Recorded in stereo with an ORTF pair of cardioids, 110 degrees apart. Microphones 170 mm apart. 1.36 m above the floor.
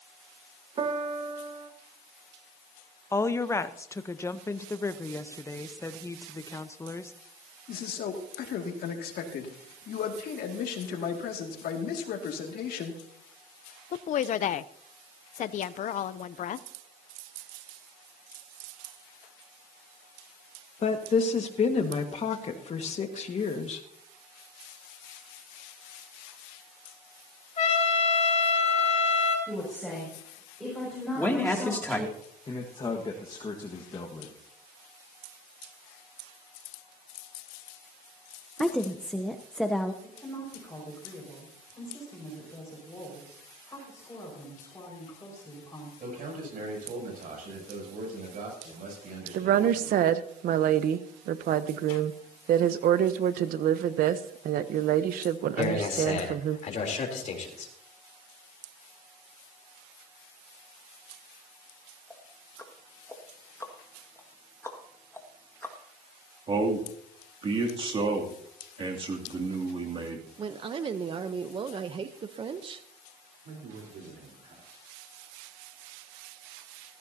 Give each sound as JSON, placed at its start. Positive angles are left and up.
{"t": 0.8, "sound": "a piano", "azimuth_deg": -35, "distance_m": 1.4}
{"t": 3.1, "sound": "a woman speaking", "azimuth_deg": 15, "distance_m": 0.8}
{"t": 7.7, "sound": "a man speaking", "azimuth_deg": 65, "distance_m": 2.5}
{"t": 13.9, "sound": "a woman speaking", "azimuth_deg": 50, "distance_m": 0.6}
{"t": 20.8, "sound": "a woman speaking", "azimuth_deg": 40, "distance_m": 1.7}
{"t": 27.6, "sound": "a trumpet", "azimuth_deg": 45, "distance_m": 2.0}
{"t": 29.5, "sound": "a woman speaking", "azimuth_deg": 0, "distance_m": 6.5}
{"t": 31.1, "sound": "a man speaking", "azimuth_deg": 10, "distance_m": 2.5}
{"t": 32.5, "sound": "a man speaking", "azimuth_deg": 25, "distance_m": 1.6}
{"t": 38.6, "sound": "a woman speaking", "azimuth_deg": 5, "distance_m": 0.7}
{"t": 40.0, "sound": "a woman speaking", "azimuth_deg": 15, "distance_m": 5.0}
{"t": 46.0, "sound": "a man speaking", "azimuth_deg": -55, "distance_m": 7.0}
{"t": 49.3, "sound": "a woman speaking", "azimuth_deg": -60, "distance_m": 0.9}
{"t": 55.6, "sound": "a man speaking", "azimuth_deg": 45, "distance_m": 3.5}
{"t": 62.1, "sound": "ticking", "azimuth_deg": 15, "distance_m": 1.9}
{"t": 66.5, "sound": "a man speaking", "azimuth_deg": -30, "distance_m": 2.5}
{"t": 70.4, "sound": "a woman speaking", "azimuth_deg": -35, "distance_m": 0.7}
{"t": 73.5, "sound": "a man speaking", "azimuth_deg": -65, "distance_m": 4.0}